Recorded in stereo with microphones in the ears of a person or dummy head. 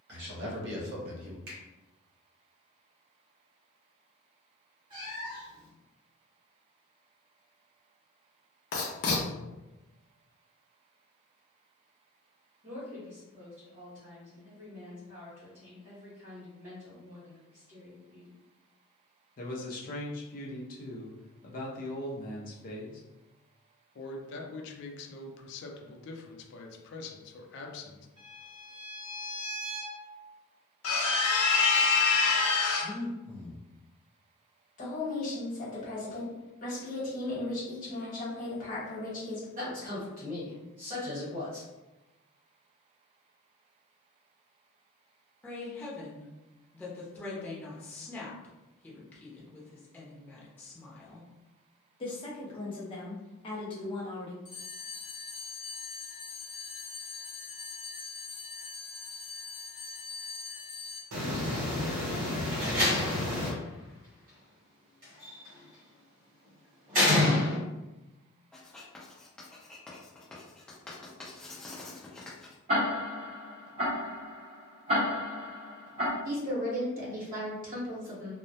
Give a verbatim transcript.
I shall never be a footman. He Nor could it be supposed at all times in every man's power to attain every kind of mental more than of exterior beauty. There was a strange beauty, too, about the old man's face. Or that which makes no perceptible difference by its presence or absence. The whole nation, said the president, must be a team in which each man shall play the part for which he is... That was comfort to me, such as it was. Pray heaven that the thread may not snap, he repeated with his enigmatic smile. This second glimpse of them, added to the one already... These bewildered and beflowered temples of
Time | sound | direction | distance
0.1 | a man speaking | 55° right (ahead or behind) | 0.8 m
1.5 | a finger snap | 55° right (ahead or behind) | 0.8 m
4.9 | a cat meowing | 30° right (ahead or behind) | 1.0 m
8.7 | writing | 40° left (ahead or behind) | 0.6 m
12.6 | a woman speaking | 35° right (ahead or behind) | 0.9 m
19.4 | a man speaking | 40° left (ahead or behind) | 0.5 m
23.9 | a man speaking | 65° left (ahead or behind) | 0.5 m
28.2 | a violin | 60° right (ahead or behind) | 0.8 m
30.8 | a scream | 65° left (ahead or behind) | 0.8 m
32.8 | breathing | 10° left (ahead or behind) | 0.6 m
34.8 | a woman speaking | 35° left (ahead or behind) | 1.2 m
39.5 | a man speaking | 45° right (ahead or behind) | 1.1 m
45.4 | a woman speaking | 10° left (ahead or behind) | 0.5 m
52.0 | a woman speaking | 25° left (ahead or behind) | 0.6 m
54.5 | a bell | 30° left (ahead or behind) | 0.9 m
61.1 | a hiss | 75° right (ahead or behind) | 0.6 m
62.5 | a door slam | 45° right (ahead or behind) | 1.0 m
68.5 | writing | 5° left (ahead or behind) | 0.6 m
72.7 | ticking | 25° right (ahead or behind) | 0.8 m
76.2 | a woman speaking | 45° right (ahead or behind) | 0.8 m